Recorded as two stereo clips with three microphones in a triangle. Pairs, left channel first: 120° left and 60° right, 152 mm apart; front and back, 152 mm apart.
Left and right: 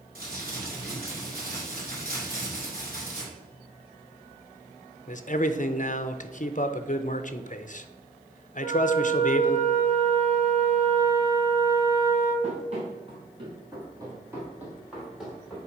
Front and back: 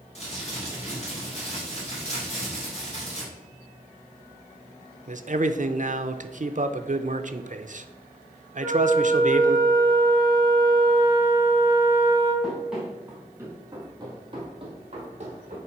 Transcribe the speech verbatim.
It is everything now to keep up a good marching pace. I trust we shall be able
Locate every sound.
0.1 s crumpling: 45° right, 2.5 m
5.1 s a man speaking: 150° left, 0.5 m
8.6 s a flute: 105° right, 3 m
12.4 s running footsteps: 90° right, 2.5 m; by 15.6 s 155° right, 2.5 m